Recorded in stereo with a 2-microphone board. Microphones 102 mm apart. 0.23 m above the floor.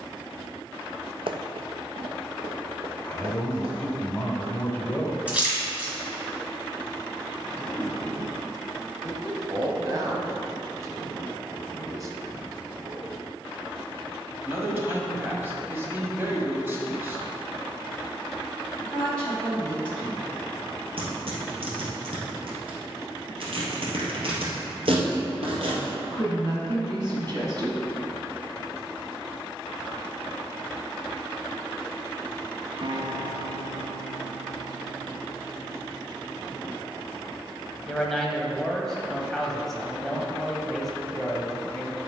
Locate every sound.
1.3 s running footsteps: 60° right (ahead or behind), 0.7 m; by 4.0 s 70° right (ahead or behind), 3 m
3.0 s a man speaking: 20° left (ahead or behind), 0.9 m
5.3 s a splash: 15° right (ahead or behind), 1.8 m
7.5 s a man speaking: 40° right (ahead or behind), 1.2 m
14.4 s a man speaking: 25° right (ahead or behind), 1.4 m
18.8 s a woman speaking: 15° left (ahead or behind), 1.8 m
21.0 s tearing paper: 70° right (ahead or behind), 2.5 m
26.1 s a woman speaking: 50° right (ahead or behind), 1.7 m
32.8 s a guitar: 65° right (ahead or behind), 0.6 m
37.9 s a man speaking: 5° left (ahead or behind), 1.1 m